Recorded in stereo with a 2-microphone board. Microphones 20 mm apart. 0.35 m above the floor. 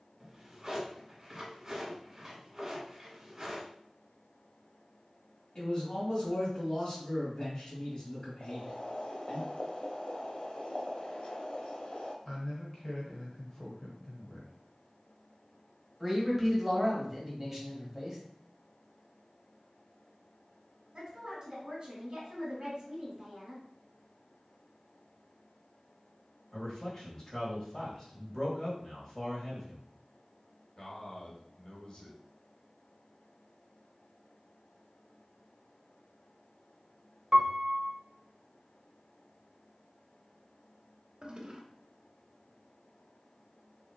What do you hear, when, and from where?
0.2 s a drawer: 25° right (ahead or behind), 2 m
5.5 s a man speaking: 45° left (ahead or behind), 2.5 m
8.4 s boiling: 55° left (ahead or behind), 0.7 m
12.2 s a man speaking: 25° left (ahead or behind), 1.0 m
16.0 s a man speaking: 15° right (ahead or behind), 1.5 m
20.9 s a woman speaking: 35° right (ahead or behind), 1.5 m
26.5 s a man speaking: 25° left (ahead or behind), 1.8 m
30.8 s a man speaking: 50° left (ahead or behind), 1.3 m
37.3 s a piano: 35° right (ahead or behind), 0.5 m
41.2 s a toilet flushing: 40° right (ahead or behind), 0.7 m